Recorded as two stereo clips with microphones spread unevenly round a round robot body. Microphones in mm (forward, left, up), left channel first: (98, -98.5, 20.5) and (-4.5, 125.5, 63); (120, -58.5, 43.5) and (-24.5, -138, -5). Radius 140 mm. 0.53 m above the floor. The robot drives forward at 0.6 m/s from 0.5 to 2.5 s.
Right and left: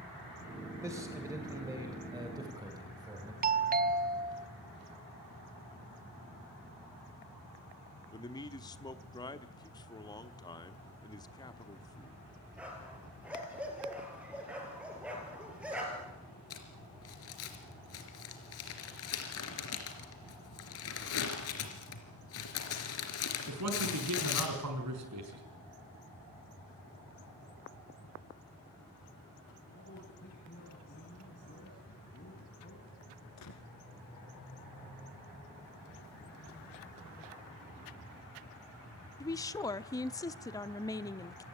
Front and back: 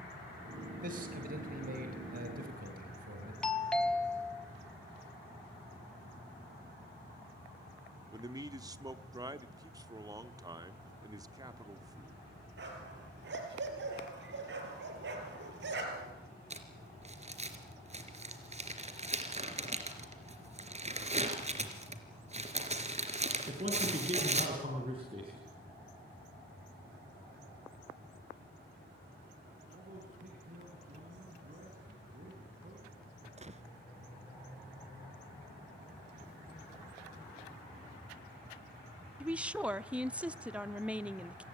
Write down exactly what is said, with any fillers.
This evidently made uh, difficulty for him. When the meat is smoke dried, it keeps for a long time and is capital food. It wasn't to get him out from the roof space. To be sure, he insisted on remaining in the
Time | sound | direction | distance
0.8 | a man speaking | 165° right | 3 m
3.4 | a doorbell | 140° left | 1.1 m
8.1 | a man speaking | 120° right | 1.1 m
12.6 | a dog barking | 160° right | 3.5 m
16.5 | crumpling | 100° right | 3 m
23.5 | a man speaking | 145° left | 5.5 m
29.7 | a man speaking | 120° right | 5.5 m
33.4 | a gunshot | 100° right | 1.4 m
39.2 | a woman speaking | 110° right | 0.7 m